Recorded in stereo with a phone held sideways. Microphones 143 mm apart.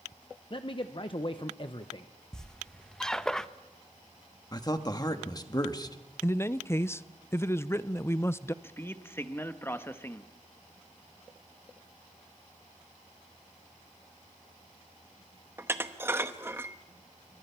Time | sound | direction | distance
0.5 | a man speaking | 40° left (ahead or behind) | 0.8 m
2.3 | a squeak | 5° left (ahead or behind) | 0.6 m
4.5 | a man speaking | 30° left (ahead or behind) | 1.4 m
6.2 | a man speaking | 20° left (ahead or behind) | 0.5 m
8.6 | a man speaking | 20° left (ahead or behind) | 1.1 m
15.6 | dishes clattering | 20° right (ahead or behind) | 1.0 m